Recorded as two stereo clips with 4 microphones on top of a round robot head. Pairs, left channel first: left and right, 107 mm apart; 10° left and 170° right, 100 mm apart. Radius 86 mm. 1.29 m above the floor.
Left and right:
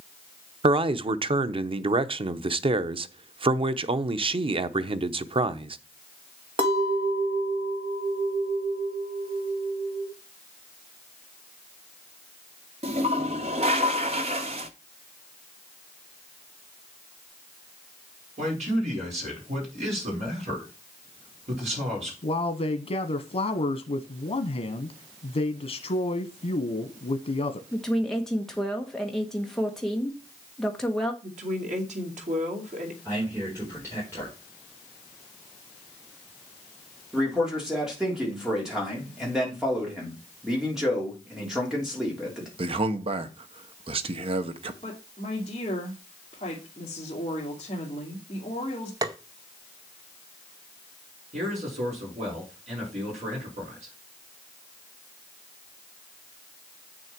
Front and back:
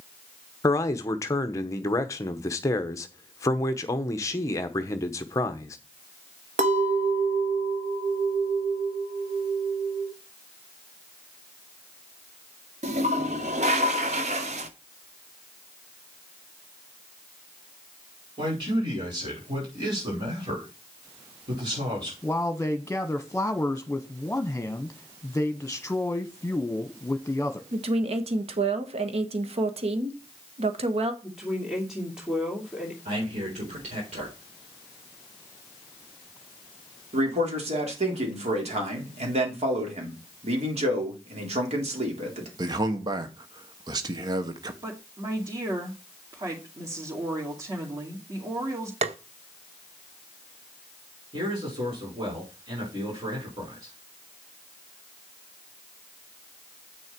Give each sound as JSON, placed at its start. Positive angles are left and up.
{"t": 0.6, "sound": "a man speaking", "azimuth_deg": -55, "distance_m": 0.8}
{"t": 6.6, "sound": "a clink", "azimuth_deg": -145, "distance_m": 1.1}
{"t": 12.8, "sound": "a toilet flushing", "azimuth_deg": -140, "distance_m": 0.6}
{"t": 18.4, "sound": "a man speaking", "azimuth_deg": -120, "distance_m": 5.5}
{"t": 22.2, "sound": "a man speaking", "azimuth_deg": 80, "distance_m": 1.1}
{"t": 27.7, "sound": "a woman speaking", "azimuth_deg": 175, "distance_m": 1.4}
{"t": 31.2, "sound": "a woman speaking", "azimuth_deg": -85, "distance_m": 2.5}
{"t": 33.0, "sound": "a man speaking", "azimuth_deg": -165, "distance_m": 4.0}
{"t": 37.1, "sound": "a man speaking", "azimuth_deg": -175, "distance_m": 3.5}
{"t": 42.6, "sound": "a man speaking", "azimuth_deg": -120, "distance_m": 1.0}
{"t": 44.8, "sound": "a woman speaking", "azimuth_deg": 140, "distance_m": 2.5}
{"t": 49.0, "sound": "tapping", "azimuth_deg": -150, "distance_m": 0.7}
{"t": 51.3, "sound": "a man speaking", "azimuth_deg": -120, "distance_m": 5.5}